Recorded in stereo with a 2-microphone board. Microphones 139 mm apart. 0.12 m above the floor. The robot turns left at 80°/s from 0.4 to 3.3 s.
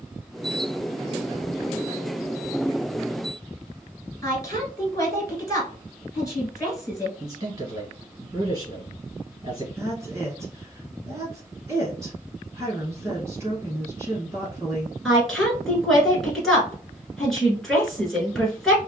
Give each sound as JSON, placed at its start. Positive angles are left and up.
{"t": 4.2, "sound": "a woman speaking", "side_deg": 25, "distance_m": 1.4}
{"t": 7.2, "sound": "a man speaking", "side_deg": -25, "distance_m": 1.8}
{"t": 9.8, "sound": "a woman speaking", "side_deg": -20, "distance_m": 1.4}
{"t": 15.1, "sound": "a woman speaking", "side_deg": 0, "distance_m": 1.3}